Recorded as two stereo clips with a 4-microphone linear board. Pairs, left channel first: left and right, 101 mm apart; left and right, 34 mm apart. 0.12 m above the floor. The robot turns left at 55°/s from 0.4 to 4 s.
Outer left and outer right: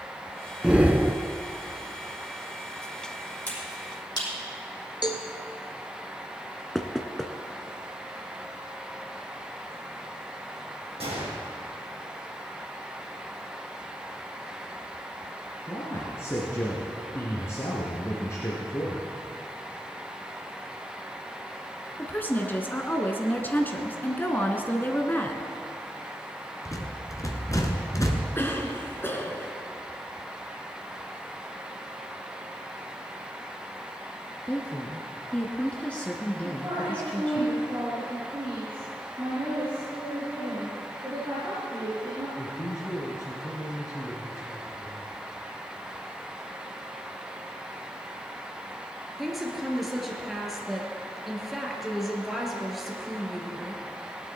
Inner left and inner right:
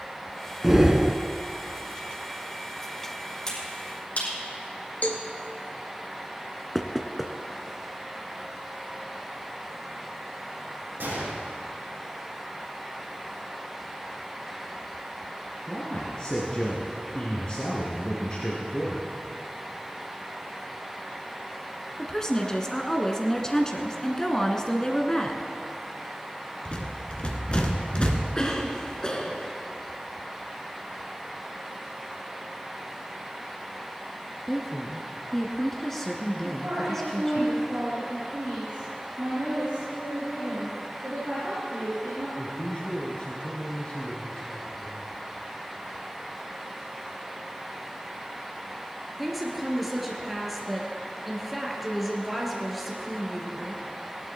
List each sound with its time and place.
0.6 s breathing: 10° right (ahead or behind), 0.6 m; by 1.1 s 20° right (ahead or behind), 0.6 m
3.5 s a finger snap: 15° left (ahead or behind), 4 m; by 4.3 s 45° left (ahead or behind), 4 m
5.0 s a cowbell: 45° left (ahead or behind), 1.5 m
6.8 s knocking: 5° left (ahead or behind), 0.9 m
11.0 s a gunshot: 75° right (ahead or behind), 4 m
15.7 s a man speaking: 25° left (ahead or behind), 2 m
22.0 s a woman speaking: 20° left (ahead or behind), 1.1 m
26.6 s a rattle: 35° left (ahead or behind), 1.6 m
28.4 s a cough: 20° left (ahead or behind), 1.6 m
34.5 s a woman speaking: 10° left (ahead or behind), 1.2 m
36.4 s a woman speaking: 20° right (ahead or behind), 6 m
42.4 s a man speaking: 35° left (ahead or behind), 2 m
49.2 s a woman speaking: centre (ahead or behind), 2.5 m